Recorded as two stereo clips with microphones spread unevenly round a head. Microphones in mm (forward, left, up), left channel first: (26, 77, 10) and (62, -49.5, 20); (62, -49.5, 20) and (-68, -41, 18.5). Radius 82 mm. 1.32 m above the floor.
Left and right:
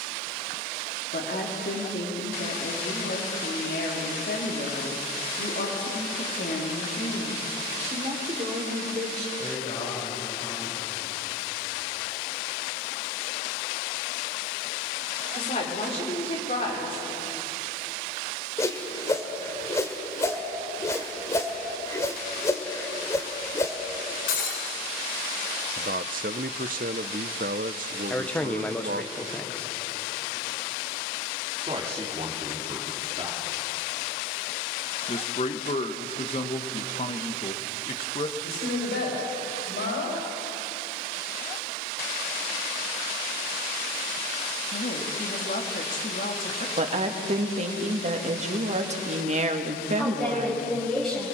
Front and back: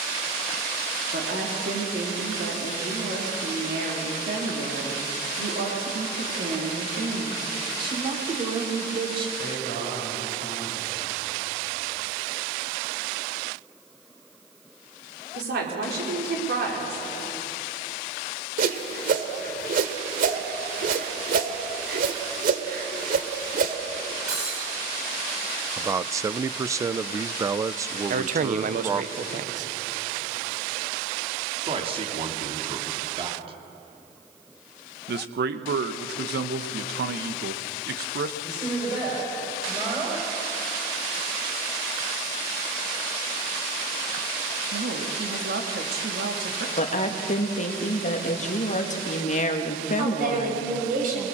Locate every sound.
1.1 s a woman speaking: 140° left, 3 m
7.8 s a woman speaking: 130° right, 3.5 m
9.4 s a man speaking: 170° left, 7 m
15.3 s a woman speaking: 160° left, 4.5 m
18.6 s a whoosh: straight behind, 1.6 m
24.3 s breaking glass: 105° left, 6.5 m
25.8 s a man speaking: 115° right, 0.6 m
28.1 s a man speaking: 175° right, 1.1 m
31.6 s a man speaking: 135° right, 2.5 m
35.1 s a man speaking: 165° left, 1.1 m
38.4 s a woman speaking: 105° left, 7 m
44.7 s a woman speaking: 150° left, 2 m
46.8 s a woman speaking: 35° right, 1.8 m
50.0 s a woman speaking: 165° right, 6 m